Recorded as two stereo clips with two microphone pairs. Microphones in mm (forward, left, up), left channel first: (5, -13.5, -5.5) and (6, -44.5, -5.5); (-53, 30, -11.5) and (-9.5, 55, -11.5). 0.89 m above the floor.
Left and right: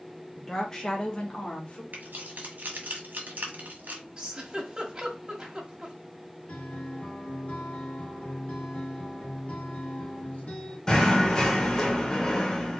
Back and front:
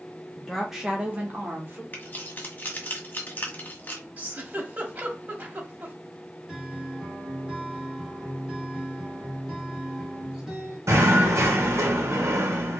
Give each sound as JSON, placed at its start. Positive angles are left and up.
{"t": 0.4, "sound": "a woman speaking", "azimuth_deg": 150, "distance_m": 0.9}
{"t": 1.9, "sound": "keys jangling", "azimuth_deg": -105, "distance_m": 1.2}
{"t": 4.2, "sound": "a giggle", "azimuth_deg": -25, "distance_m": 1.4}
{"t": 6.5, "sound": "a guitar", "azimuth_deg": 110, "distance_m": 1.9}
{"t": 10.9, "sound": "knocking", "azimuth_deg": 25, "distance_m": 1.1}